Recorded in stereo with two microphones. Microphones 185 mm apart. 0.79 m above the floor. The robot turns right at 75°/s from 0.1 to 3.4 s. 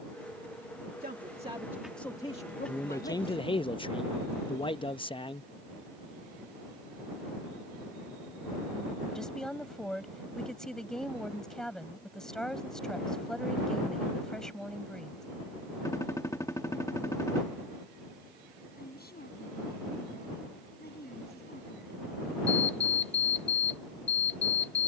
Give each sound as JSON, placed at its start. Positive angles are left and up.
{"t": 1.0, "sound": "a man speaking", "azimuth_deg": -65}
{"t": 2.6, "sound": "a man speaking", "azimuth_deg": 10}
{"t": 9.2, "sound": "a woman speaking", "side_deg": 5}
{"t": 15.8, "sound": "a gunshot", "side_deg": 15}
{"t": 18.8, "sound": "a woman speaking", "side_deg": 55}
{"t": 22.5, "sound": "an alarm clock", "side_deg": 75}